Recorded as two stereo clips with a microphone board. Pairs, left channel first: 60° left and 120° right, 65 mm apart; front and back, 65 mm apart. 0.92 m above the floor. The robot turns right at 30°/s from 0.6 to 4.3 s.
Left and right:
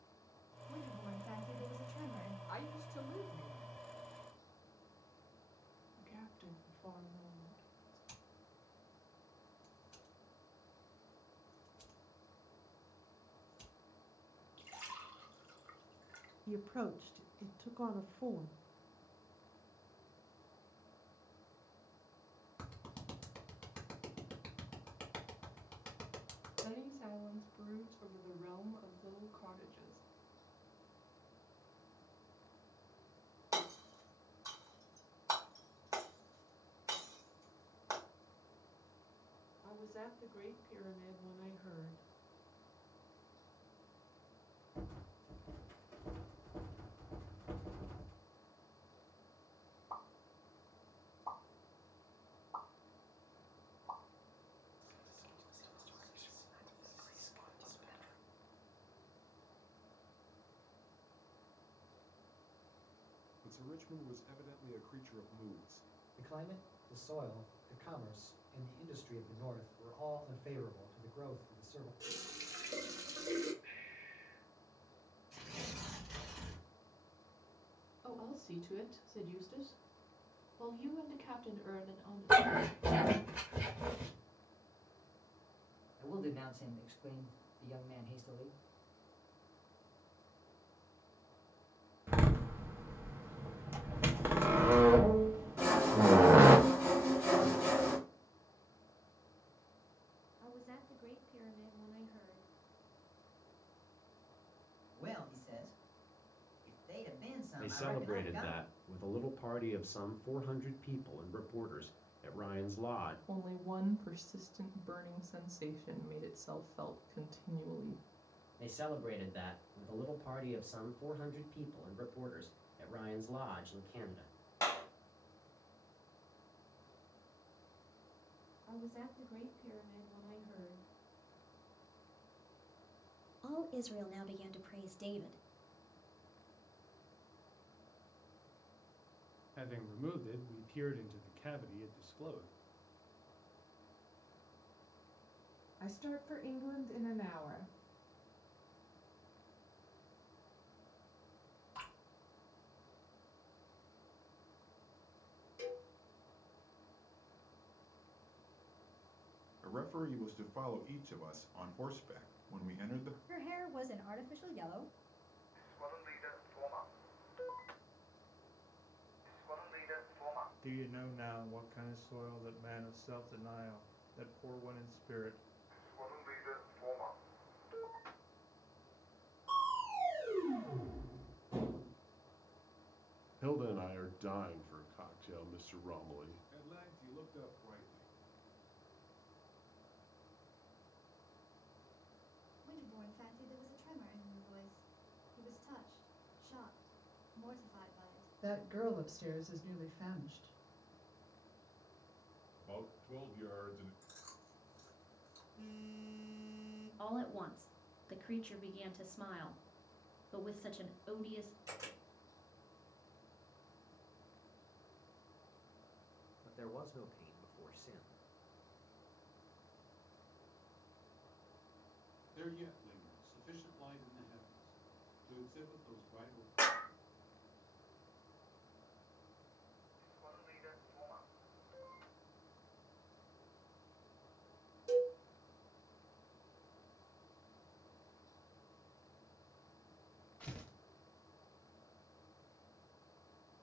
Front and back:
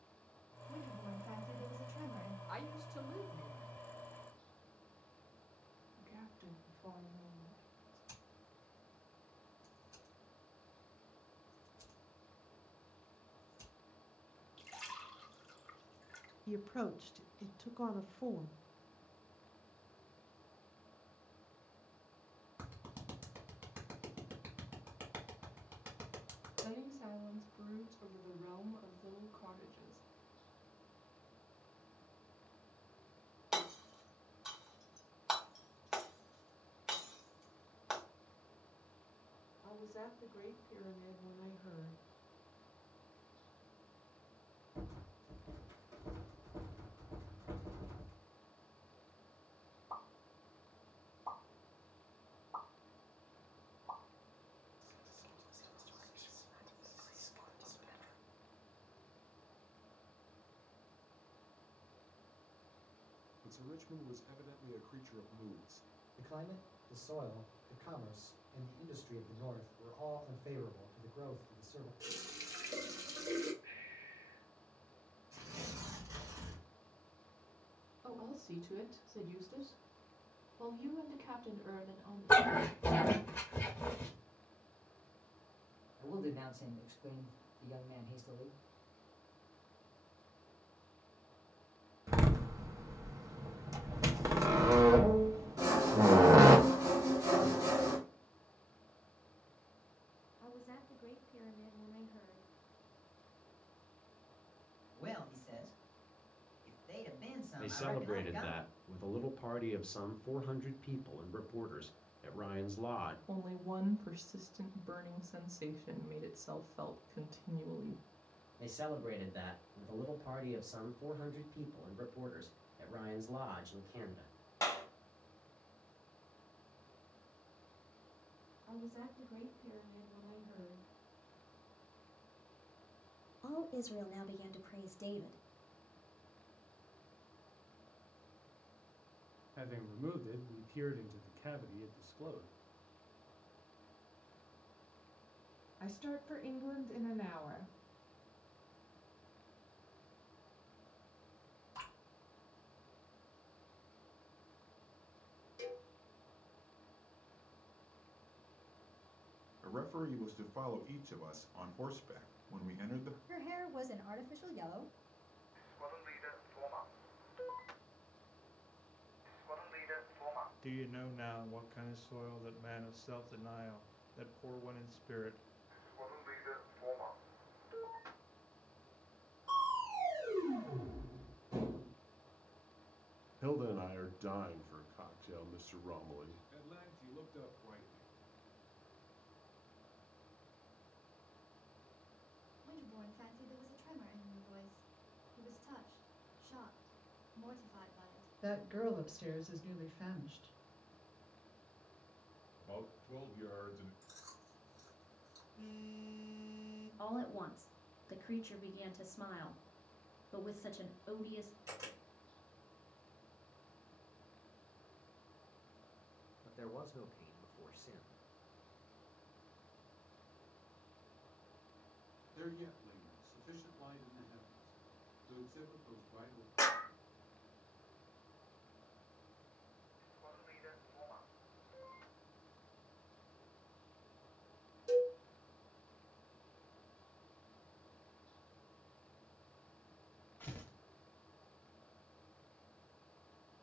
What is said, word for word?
Were you born after there was a tremor? I used to live there. Captain, for a moment. He approached. It took on a form. Stunning silence broods over the realm of little cottages. I was at the Great Pyramid when I heard. But Sir Richmond was evidently a creature of moods. The climate, the soil, the commerce, and the industry of the north were all unfavorable to the growth of the servile. Oh, I'll see to it, said Eustace, while you and the captain earn an honest. I will denounce him, exclaimed the young man hastily. I was at the Great Pyramid when I heard. Well, he says, if they'd have been some, they celebrated that with a little party of some four hundred people and reporters at Ryan's Lodge. Only one persistent burning sensation made itself felt continually. They celebrated that with a little party of some four hundred people and reporters at Ryan's Lodge in Canada. I was at the Great Pyramid when I heard. All Israel now began to praise David. Having removed it, we peered into the cavity it disclosed. I start for England in an hour. A referee was to follow each of us on horseback when we entered the... Her hair was an artificial yellow. Squadron leader, form up. Squadron leader, form up. Do you know now what kind of soil that man of self-denial, that poor one in spirit? Squadron leader, form up. Hilda and I are dying for a cocktail, Mister Romilly. At length he looked up brightly. Winterbourne fancied there was a tremor in your voice. He was touched, shocked, mortified by it. That girl upstairs is nearly famished. About twelve yards and... All at once, the creature began to smile, but with such an odious... But there was no pain before sin. There yet lingered sufficient light in the heavens to exhibit those vital... Squadron leader, form up.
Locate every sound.
0.7 s a woman speaking: 110° left, 1.4 m; by 2.4 s 160° left, 1.4 m
2.5 s a woman speaking: 85° left, 0.7 m; by 3.7 s 120° left, 0.7 m
6.0 s a woman speaking: 150° left, 1.6 m
8.1 s scissors: 160° left, 1.8 m
14.6 s a splash: 80° right, 0.8 m
16.5 s a woman speaking: 85° right, 0.5 m
22.6 s a clap: 135° left, 1.1 m
26.6 s a woman speaking: 170° right, 0.9 m
33.5 s hammering: 95° right, 0.9 m
39.6 s a woman speaking: 15° right, 0.9 m
44.8 s a rattle: 170° right, 2 m
49.9 s a pop: 140° right, 1.4 m
54.8 s whispering: 160° right, 0.7 m
63.4 s a man speaking: 160° right, 0.5 m
66.2 s a man speaking: straight behind, 2 m
72.0 s a running tap: 150° right, 0.7 m
73.6 s breathing: 175° left, 1.4 m
75.3 s tearing paper: 155° left, 2 m
78.0 s a woman speaking: 160° left, 0.9 m
82.3 s a dog barking: 55° right, 1.2 m
86.0 s a man speaking: 165° left, 1.7 m
92.1 s a door slam: 170° right, 0.6 m
95.6 s sawing: 175° right, 2.5 m
100.4 s a woman speaking: 55° right, 0.8 m
105.0 s a man speaking: 75° right, 1.4 m
107.6 s a man speaking: 65° left, 0.6 m
113.3 s a woman speaking: 145° right, 0.7 m
118.6 s a man speaking: straight behind, 1.4 m
124.6 s a clap: 25° left, 0.9 m
128.7 s a woman speaking: 165° left, 2 m
133.4 s a woman speaking: 30° right, 0.6 m
139.6 s a man speaking: 170° left, 0.6 m
145.8 s a woman speaking: 60° left, 0.9 m
151.8 s dripping: straight behind, 2 m
155.6 s a cowbell: 165° right, 2 m
159.6 s a man speaking: 155° right, 0.6 m
163.3 s a woman speaking: 165° right, 0.6 m
165.6 s a man speaking: 90° left, 0.7 m
169.2 s a man speaking: 120° right, 0.7 m
170.6 s a man speaking: 90° right, 0.6 m
175.7 s a man speaking: 160° right, 1.4 m
179.5 s crushing: 170° right, 1.9 m
183.4 s a man speaking: 165° right, 0.5 m
186.5 s a man speaking: 95° right, 1.1 m
192.6 s a woman speaking: 135° right, 1.3 m
198.4 s a woman speaking: 105° right, 1.2 m
202.6 s a man speaking: 5° left, 1.0 m
204.0 s chewing: 170° right, 2.5 m
205.6 s a phone buzzing: 65° right, 1.1 m
207.0 s a woman speaking: 10° right, 0.6 m
211.7 s a camera shutter: 150° right, 1.8 m
216.4 s a man speaking: 30° left, 0.6 m
222.3 s a man speaking: 175° left, 2.5 m
226.6 s a clap: 10° left, 0.7 m
230.0 s a man speaking: 50° right, 1.2 m
234.9 s a cowbell: 155° right, 1.5 m
240.4 s tearing paper: 10° left, 0.6 m